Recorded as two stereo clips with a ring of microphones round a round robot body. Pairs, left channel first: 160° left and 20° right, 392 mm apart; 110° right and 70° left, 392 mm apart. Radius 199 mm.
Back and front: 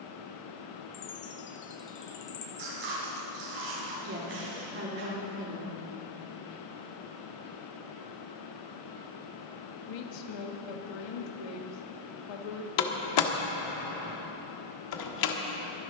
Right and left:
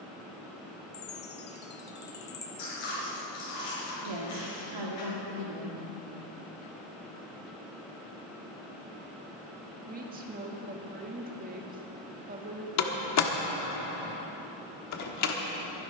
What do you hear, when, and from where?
0.9 s a chime: 160° right, 0.9 m
2.6 s chewing: 60° right, 6 m
4.0 s a woman speaking: 40° left, 2 m
9.9 s a woman speaking: 135° left, 1.5 m
12.8 s a door slam: 165° right, 1.4 m